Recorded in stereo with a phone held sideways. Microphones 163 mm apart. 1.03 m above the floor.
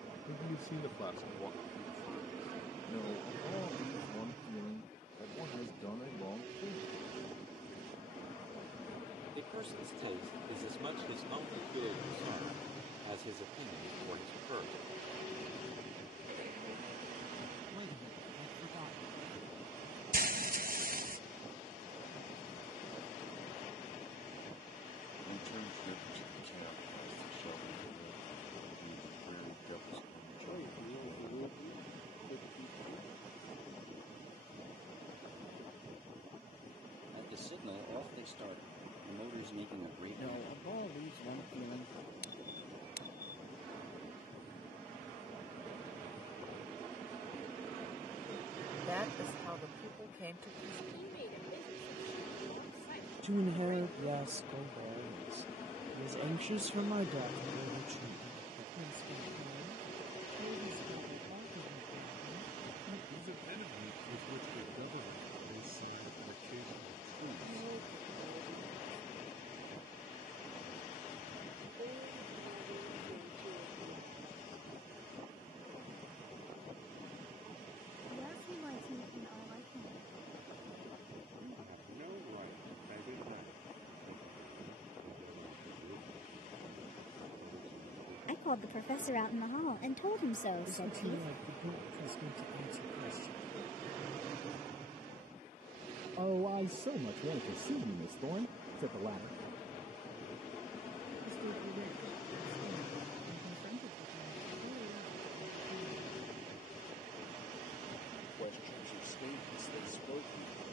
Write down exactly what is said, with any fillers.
Maybe you've seen the flask walking through the fields. No, all leaves one feeling that one has done a wrong thing. A person's taste is as much his own peculiar concern as his opinion or his purse. Wait a minute, I forgot. Return trip to the camp as the shelter will be a very devastating journey. At the signal, off they started. The motors making a great noise. No, a ball leaves one feeling. That is how the people came to visit. You made a business. To inherit Lascaux Gardens. I was anxious for my daughter to retreat. The prince came home, told his father part of his family. It was an enemy with which the government may sign an occasional truce. I called the professor out in the hall and told him so, said Teeth. Like the book trust me to answer questions. Oh, I so much wanted to see you, Miss Thorne, said the latter. Questions of statements they spoke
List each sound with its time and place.
0.3 s a man speaking: 60° left (ahead or behind); by 2.6 s 10° right (ahead or behind)
2.9 s a man speaking: 20° left (ahead or behind)
9.3 s a man speaking: 35° right (ahead or behind)
16.3 s a blender: 60° right (ahead or behind)
17.7 s a man speaking: 30° right (ahead or behind)
20.1 s frying: 60° right (ahead or behind)
25.2 s a man speaking: 40° left (ahead or behind)
30.5 s a man speaking: 75° left (ahead or behind)
37.1 s a man speaking: 40° right (ahead or behind)
40.2 s a man speaking: 70° left (ahead or behind)
42.2 s a squeak: 70° left (ahead or behind)
48.9 s a woman speaking: 10° right (ahead or behind)
50.9 s a woman speaking: 75° left (ahead or behind)
53.2 s a woman speaking: 40° right (ahead or behind)
58.8 s a woman speaking: 55° right (ahead or behind)
63.1 s a man speaking: 65° right (ahead or behind)
67.4 s a woman speaking: 60° right (ahead or behind)
71.8 s a woman speaking: 55° right (ahead or behind)
78.1 s a woman speaking: 5° right (ahead or behind)
81.4 s a man speaking: 60° right (ahead or behind)
88.3 s a woman speaking: 50° left (ahead or behind)
90.7 s a man speaking: 70° right (ahead or behind)
96.2 s a man speaking: 35° right (ahead or behind)
101.2 s a woman speaking: 60° right (ahead or behind)
108.0 s a man speaking: 50° left (ahead or behind)